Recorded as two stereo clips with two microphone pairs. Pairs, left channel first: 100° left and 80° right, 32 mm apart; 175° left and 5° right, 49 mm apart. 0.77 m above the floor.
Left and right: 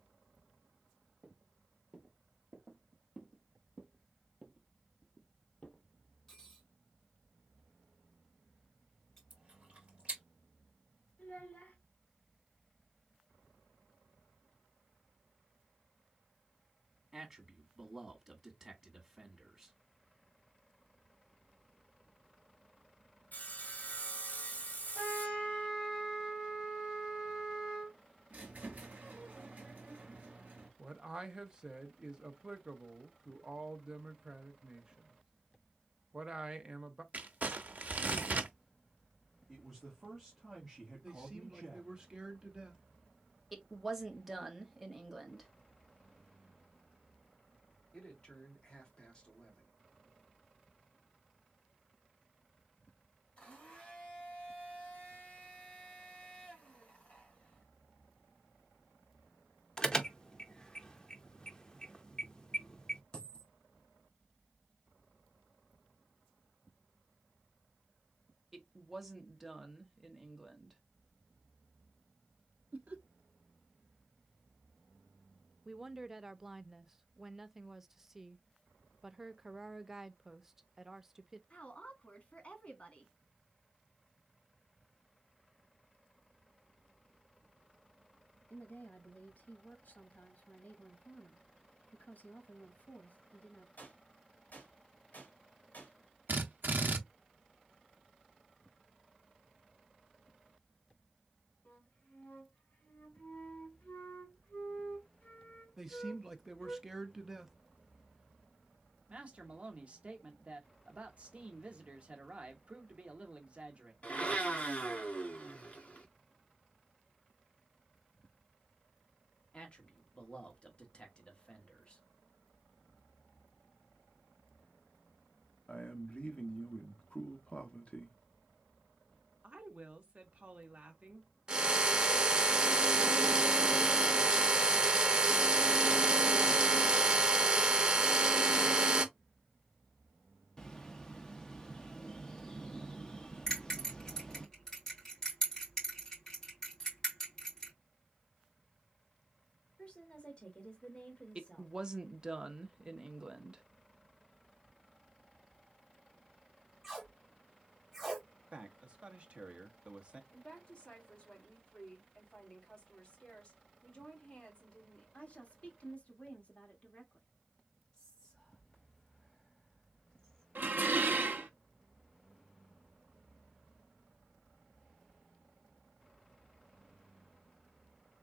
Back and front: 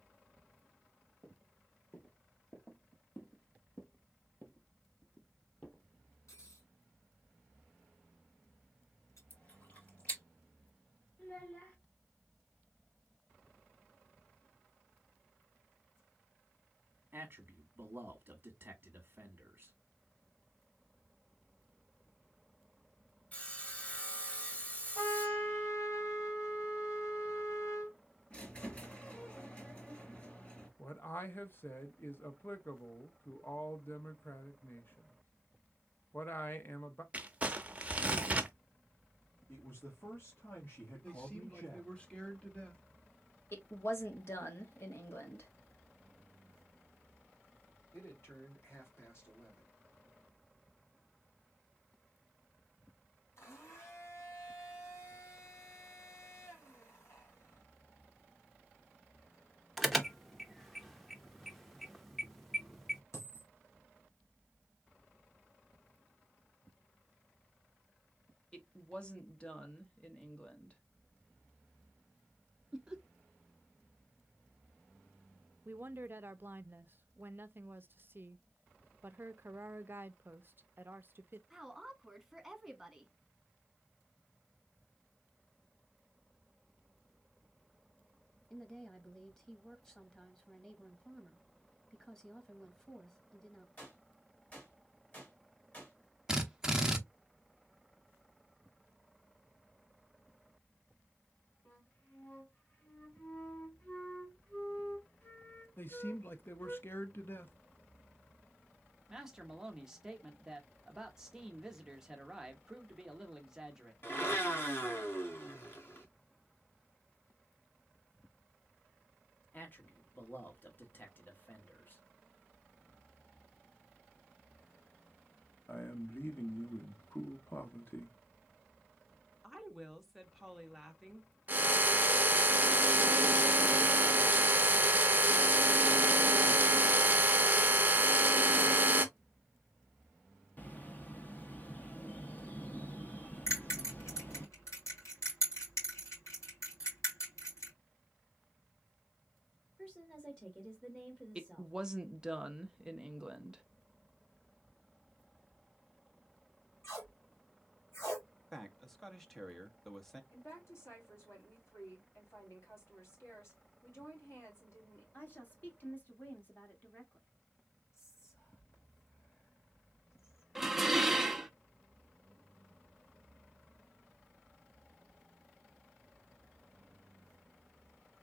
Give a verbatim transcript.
Attribute beloved of detected offenders. What I have said is applicable to all democratic nations. What I am about... It was the first time she had they called me Jack. Like they were scared to death. It wasn't done in England. It had turned half past eleven. It wasn't done in England. We wondered at our blindness when nothing was to see but her Carrara guidepost at our stupidity. How awkward for everybody. In the day, I believed he worked sometimes for an England farmer because he often went forth and did not... They seemed like they were scared to death. Master Maloney's statement that about Steen visitors had arrived proved to be a little exaggerated. Attribute beloved of detected offenders. I am leaving you in cruel poverty. I will, said Polly, laughing. As I take it, is the name for the It self. Wasn't done in England. Fact, a Scottish Terrier, though a sent... Back to Cyphers went we three, and finding customers scarce, we joined hands and didn't... I shall speak to Mister Williams about it directly.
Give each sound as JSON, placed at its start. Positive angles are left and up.
{"t": 1.2, "sound": "footsteps", "azimuth_deg": -125, "distance_m": 2.0}
{"t": 6.3, "sound": "cutlery clinking", "azimuth_deg": 175, "distance_m": 2.5}
{"t": 9.3, "sound": "chewing", "azimuth_deg": -125, "distance_m": 2.5}
{"t": 11.2, "sound": "a child speaking", "azimuth_deg": 125, "distance_m": 1.3}
{"t": 17.1, "sound": "a man speaking", "azimuth_deg": -10, "distance_m": 1.1}
{"t": 23.3, "sound": "sawing", "azimuth_deg": 115, "distance_m": 0.8}
{"t": 24.9, "sound": "a trumpet", "azimuth_deg": 175, "distance_m": 3.0}
{"t": 28.3, "sound": "a squeak", "azimuth_deg": -120, "distance_m": 2.0}
{"t": 30.8, "sound": "a man speaking", "azimuth_deg": -145, "distance_m": 0.8}
{"t": 37.1, "sound": "crumpling", "azimuth_deg": -65, "distance_m": 0.6}
{"t": 39.5, "sound": "a man speaking", "azimuth_deg": -165, "distance_m": 1.5}
{"t": 41.0, "sound": "a man speaking", "azimuth_deg": -130, "distance_m": 1.4}
{"t": 43.5, "sound": "a woman speaking", "azimuth_deg": -165, "distance_m": 1.2}
{"t": 47.9, "sound": "a man speaking", "azimuth_deg": 155, "distance_m": 2.5}
{"t": 53.4, "sound": "a blender", "azimuth_deg": 155, "distance_m": 2.0}
{"t": 59.8, "sound": "an alarm", "azimuth_deg": 95, "distance_m": 0.7}
{"t": 63.1, "sound": "a dropped coin", "azimuth_deg": 160, "distance_m": 1.6}
{"t": 68.5, "sound": "a woman speaking", "azimuth_deg": -160, "distance_m": 0.9}
{"t": 72.7, "sound": "laughter", "azimuth_deg": -80, "distance_m": 0.8}
{"t": 75.7, "sound": "a woman speaking", "azimuth_deg": -5, "distance_m": 0.5}
{"t": 81.5, "sound": "a woman speaking", "azimuth_deg": 85, "distance_m": 1.3}
{"t": 88.5, "sound": "a woman speaking", "azimuth_deg": 100, "distance_m": 1.2}
{"t": 93.8, "sound": "a gunshot", "azimuth_deg": 125, "distance_m": 1.8}
{"t": 96.3, "sound": "a drill", "azimuth_deg": -85, "distance_m": 0.7}
{"t": 101.7, "sound": "a flute", "azimuth_deg": 130, "distance_m": 2.0}
{"t": 105.8, "sound": "a man speaking", "azimuth_deg": -160, "distance_m": 0.6}
{"t": 109.1, "sound": "a man speaking", "azimuth_deg": -80, "distance_m": 1.0}
{"t": 114.0, "sound": "a blender", "azimuth_deg": 145, "distance_m": 1.4}
{"t": 119.5, "sound": "a man speaking", "azimuth_deg": 145, "distance_m": 1.1}
{"t": 125.7, "sound": "a man speaking", "azimuth_deg": 145, "distance_m": 1.0}
{"t": 129.4, "sound": "a woman speaking", "azimuth_deg": -95, "distance_m": 1.0}
{"t": 131.5, "sound": "a drill", "azimuth_deg": -35, "distance_m": 0.7}
{"t": 140.6, "sound": "a bird", "azimuth_deg": 155, "distance_m": 0.7}
{"t": 143.5, "sound": "a bell", "azimuth_deg": 170, "distance_m": 3.0}
{"t": 149.8, "sound": "a woman speaking", "azimuth_deg": 115, "distance_m": 1.1}
{"t": 151.3, "sound": "a woman speaking", "azimuth_deg": -60, "distance_m": 0.6}
{"t": 156.8, "sound": "tape being pulled", "azimuth_deg": -165, "distance_m": 2.5}
{"t": 158.5, "sound": "a man speaking", "azimuth_deg": -105, "distance_m": 0.9}
{"t": 160.3, "sound": "a woman speaking", "azimuth_deg": 160, "distance_m": 2.5}
{"t": 165.1, "sound": "a woman speaking", "azimuth_deg": 140, "distance_m": 1.5}
{"t": 167.9, "sound": "whispering", "azimuth_deg": 165, "distance_m": 3.5}
{"t": 170.6, "sound": "dishes clattering", "azimuth_deg": -90, "distance_m": 0.6}